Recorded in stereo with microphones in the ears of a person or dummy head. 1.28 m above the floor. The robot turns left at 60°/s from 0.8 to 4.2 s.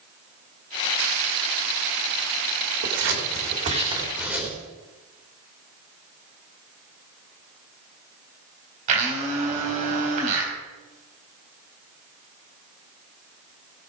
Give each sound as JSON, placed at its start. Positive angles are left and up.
{"t": 2.8, "sound": "scissors", "side_deg": -85, "distance_m": 3.5}
{"t": 8.9, "sound": "a blender", "side_deg": -40, "distance_m": 3.5}